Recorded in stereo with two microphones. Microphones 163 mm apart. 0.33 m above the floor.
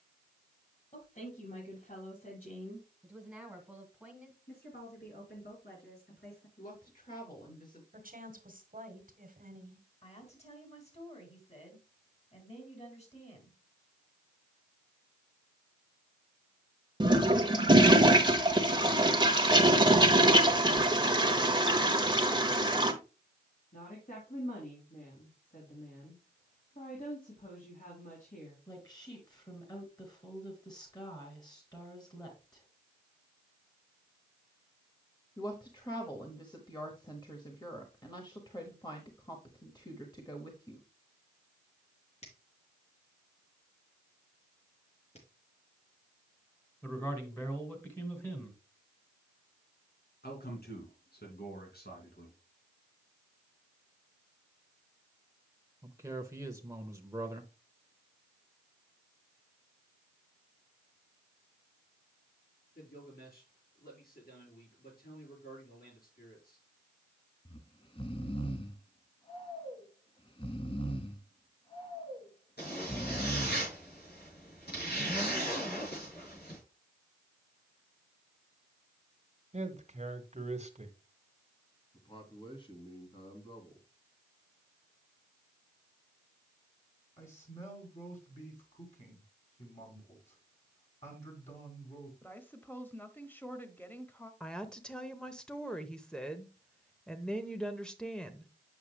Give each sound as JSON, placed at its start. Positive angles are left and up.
{"t": 0.9, "sound": "a woman speaking", "side_deg": 55, "distance_m": 6.0}
{"t": 3.0, "sound": "a woman speaking", "side_deg": -5, "distance_m": 2.0}
{"t": 4.5, "sound": "a woman speaking", "side_deg": 75, "distance_m": 4.5}
{"t": 6.6, "sound": "a woman speaking", "side_deg": 55, "distance_m": 5.0}
{"t": 7.9, "sound": "a woman speaking", "side_deg": -60, "distance_m": 1.6}
{"t": 10.0, "sound": "a woman speaking", "side_deg": 40, "distance_m": 3.0}
{"t": 17.0, "sound": "a toilet flushing", "side_deg": -30, "distance_m": 1.0}
{"t": 23.7, "sound": "a woman speaking", "side_deg": 55, "distance_m": 3.0}
{"t": 28.7, "sound": "a woman speaking", "side_deg": 25, "distance_m": 4.0}
{"t": 35.4, "sound": "a woman speaking", "side_deg": 25, "distance_m": 1.2}
{"t": 42.2, "sound": "a finger snap", "side_deg": 40, "distance_m": 3.5}
{"t": 46.8, "sound": "a man speaking", "side_deg": 15, "distance_m": 2.5}
{"t": 50.2, "sound": "a man speaking", "side_deg": 75, "distance_m": 3.0}
{"t": 55.8, "sound": "a man speaking", "side_deg": -20, "distance_m": 0.8}
{"t": 62.8, "sound": "a man speaking", "side_deg": 65, "distance_m": 6.5}
{"t": 67.5, "sound": "snoring", "side_deg": 35, "distance_m": 1.0}
{"t": 72.6, "sound": "a zipper", "side_deg": 75, "distance_m": 6.5}
{"t": 79.5, "sound": "a man speaking", "side_deg": -45, "distance_m": 1.2}
{"t": 81.9, "sound": "a man speaking", "side_deg": 30, "distance_m": 2.5}
{"t": 87.2, "sound": "a man speaking", "side_deg": 50, "distance_m": 3.0}
{"t": 92.2, "sound": "a woman speaking", "side_deg": 10, "distance_m": 1.2}
{"t": 94.4, "sound": "a woman speaking", "side_deg": 5, "distance_m": 0.8}